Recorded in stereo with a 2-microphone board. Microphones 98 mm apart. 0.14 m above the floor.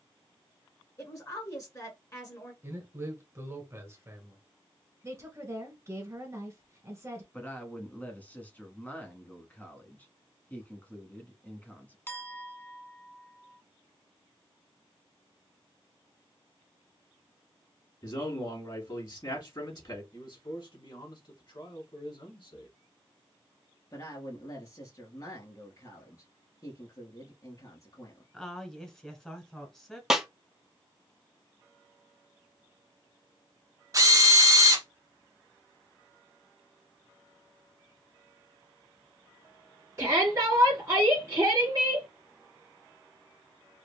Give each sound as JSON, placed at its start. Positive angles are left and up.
{"t": 1.0, "sound": "a woman speaking", "side_deg": 35, "distance_m": 1.9}
{"t": 2.6, "sound": "a man speaking", "side_deg": -25, "distance_m": 1.2}
{"t": 5.0, "sound": "a woman speaking", "side_deg": -30, "distance_m": 1.3}
{"t": 7.3, "sound": "a woman speaking", "side_deg": 15, "distance_m": 1.1}
{"t": 12.1, "sound": "a clink", "side_deg": 20, "distance_m": 0.6}
{"t": 18.0, "sound": "a man speaking", "side_deg": 45, "distance_m": 3.0}
{"t": 20.1, "sound": "a man speaking", "side_deg": 50, "distance_m": 3.0}
{"t": 23.9, "sound": "a woman speaking", "side_deg": 40, "distance_m": 2.5}
{"t": 28.3, "sound": "a woman speaking", "side_deg": 5, "distance_m": 1.2}
{"t": 30.1, "sound": "a snare drum", "side_deg": -5, "distance_m": 0.7}
{"t": 33.9, "sound": "a drill", "side_deg": -35, "distance_m": 1.0}
{"t": 40.0, "sound": "a shout", "side_deg": -25, "distance_m": 1.6}